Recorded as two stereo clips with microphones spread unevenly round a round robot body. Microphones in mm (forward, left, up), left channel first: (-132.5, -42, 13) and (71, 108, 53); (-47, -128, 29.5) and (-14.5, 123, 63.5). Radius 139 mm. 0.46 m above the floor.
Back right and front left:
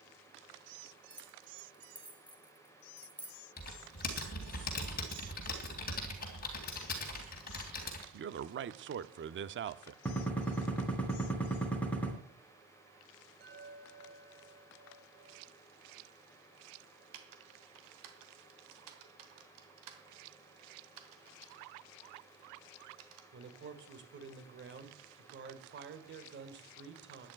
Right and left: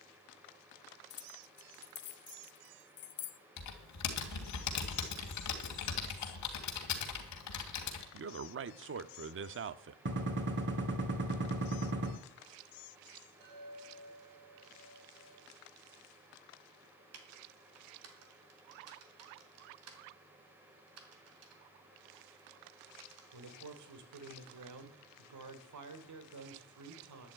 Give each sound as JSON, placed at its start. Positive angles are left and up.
{"t": 1.1, "sound": "keys jangling", "azimuth_deg": -65, "distance_m": 0.9}
{"t": 3.6, "sound": "typing on a keyboard", "azimuth_deg": -85, "distance_m": 2.5}
{"t": 8.1, "sound": "a man speaking", "azimuth_deg": 65, "distance_m": 0.8}
{"t": 10.1, "sound": "a gunshot", "azimuth_deg": 130, "distance_m": 3.0}
{"t": 13.4, "sound": "a chime", "azimuth_deg": 85, "distance_m": 9.5}
{"t": 17.1, "sound": "typing on a keyboard", "azimuth_deg": 45, "distance_m": 2.5}
{"t": 23.3, "sound": "a man speaking", "azimuth_deg": 85, "distance_m": 2.5}